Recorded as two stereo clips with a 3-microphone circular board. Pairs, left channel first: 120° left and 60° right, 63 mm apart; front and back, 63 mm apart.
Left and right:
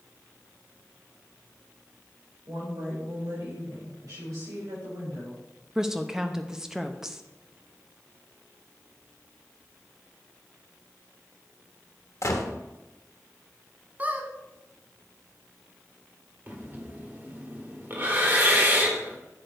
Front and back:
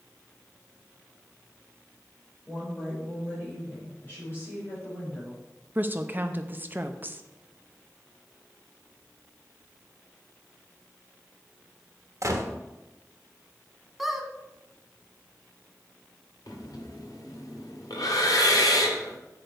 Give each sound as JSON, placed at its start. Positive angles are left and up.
{"t": 2.5, "sound": "a woman speaking", "azimuth_deg": -70, "distance_m": 4.0}
{"t": 5.8, "sound": "a woman speaking", "azimuth_deg": -135, "distance_m": 0.5}
{"t": 12.2, "sound": "a gunshot", "azimuth_deg": 155, "distance_m": 0.9}
{"t": 14.0, "sound": "a squeak", "azimuth_deg": -95, "distance_m": 0.8}
{"t": 16.5, "sound": "breathing", "azimuth_deg": -5, "distance_m": 1.5}